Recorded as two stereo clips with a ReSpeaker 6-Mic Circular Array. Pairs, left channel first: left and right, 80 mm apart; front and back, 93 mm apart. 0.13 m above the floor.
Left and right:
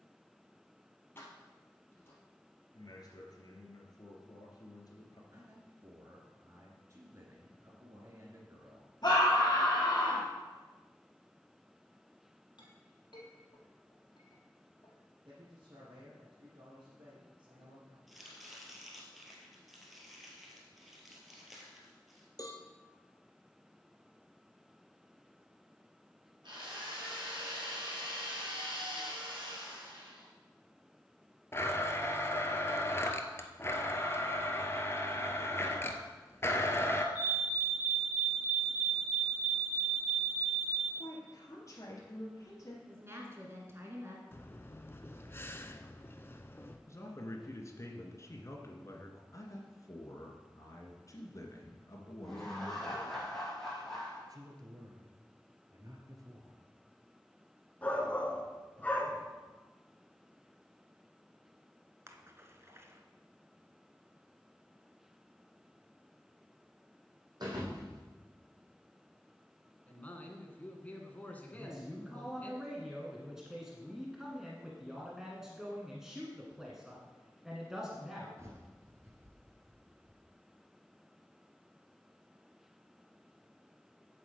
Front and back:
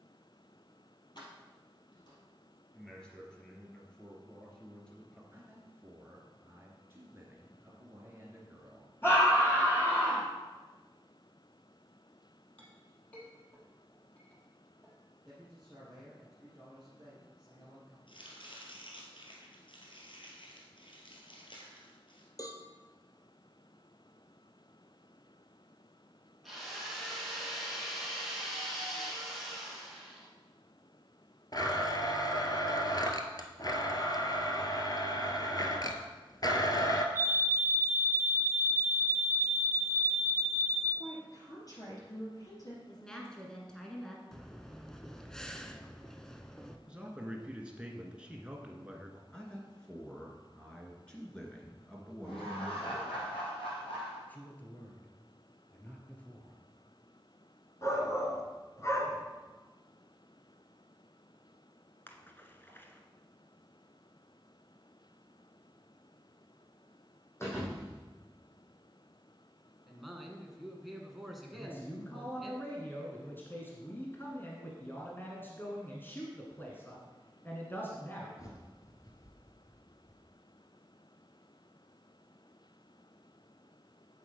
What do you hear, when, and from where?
1.1 s keys jangling: 30° left, 3 m
2.7 s a man speaking: 80° left, 3 m
5.3 s a man speaking: 125° right, 2.5 m
9.0 s a scream: 65° left, 3.5 m
12.6 s a clink: 75° left, 3 m
15.2 s a man speaking: 75° right, 3.5 m
18.1 s chopping: straight ahead, 1.9 m
22.4 s a cowbell: 50° left, 1.1 m
26.4 s a drill: 85° right, 3.5 m
31.5 s a blender: 35° left, 1.0 m
37.1 s a fire alarm: 60° left, 4.5 m
41.0 s a woman speaking: 45° left, 3 m
42.9 s a woman speaking: 75° right, 1.4 m
44.3 s breathing: 80° left, 0.6 m
46.9 s a man speaking: 110° left, 1.4 m
49.3 s a man speaking: 75° left, 2 m
52.2 s laughter: 5° left, 4 m
54.3 s a man speaking: 65° right, 1.9 m
57.8 s a shout: 30° left, 1.3 m
62.1 s a splash: 55° right, 0.9 m
67.4 s a thud: 60° right, 3 m
69.9 s a man speaking: 95° left, 1.4 m
71.5 s a man speaking: 15° right, 1.4 m
78.4 s a bird: 40° right, 1.8 m